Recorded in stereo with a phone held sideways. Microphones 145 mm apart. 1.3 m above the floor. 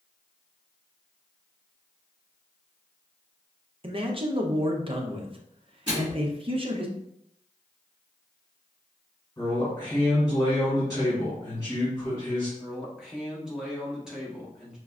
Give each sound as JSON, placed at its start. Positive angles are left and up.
{"t": 3.8, "sound": "a man speaking", "side_deg": -40, "distance_m": 0.7}
{"t": 5.9, "sound": "a microwave", "side_deg": -35, "distance_m": 1.7}
{"t": 9.4, "sound": "a man speaking", "side_deg": 20, "distance_m": 1.6}
{"t": 12.6, "sound": "a man speaking", "side_deg": -5, "distance_m": 1.2}